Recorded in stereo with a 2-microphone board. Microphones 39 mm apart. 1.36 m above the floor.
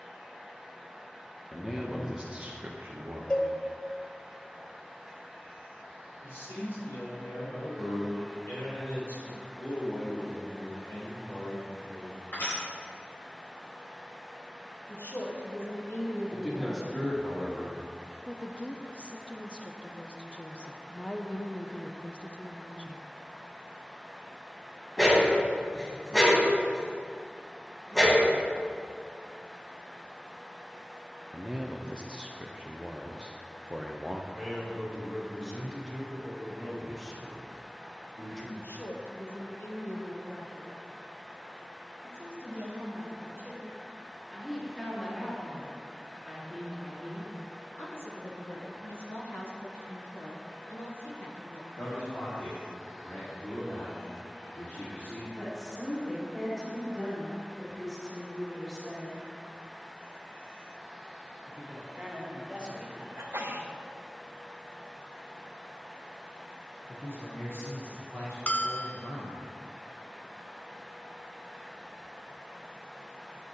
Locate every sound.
1.5 s a man speaking: 20° left (ahead or behind), 1.1 m; by 3.2 s 80° right, 1.2 m
3.3 s a cowbell: 20° left (ahead or behind), 0.9 m
6.2 s a man speaking: 90° left, 3.5 m
12.3 s crushing: 55° left (ahead or behind), 3.5 m
14.9 s a woman speaking: 70° left (ahead or behind), 1.9 m
16.3 s a man speaking: 15° left (ahead or behind), 3 m
18.3 s a woman speaking: 25° left (ahead or behind), 0.7 m
25.0 s a dog barking: 10° left (ahead or behind), 2.5 m
31.3 s a man speaking: 20° right (ahead or behind), 0.6 m
34.3 s a man speaking: 15° left (ahead or behind), 3.5 m
38.5 s a woman speaking: 65° left (ahead or behind), 1.1 m
42.0 s a woman speaking: 75° right (ahead or behind), 1.6 m
44.3 s a woman speaking: 5° left (ahead or behind), 2.5 m
47.8 s a woman speaking: 75° left (ahead or behind), 1.5 m
51.8 s a man speaking: 75° left (ahead or behind), 2.5 m
55.4 s a woman speaking: 10° left (ahead or behind), 3.5 m
61.5 s a man speaking: 25° right (ahead or behind), 2 m
63.2 s a sneeze: 75° right (ahead or behind), 1.3 m
66.9 s a man speaking: 85° left, 1.4 m
68.5 s a bell: 30° left (ahead or behind), 0.5 m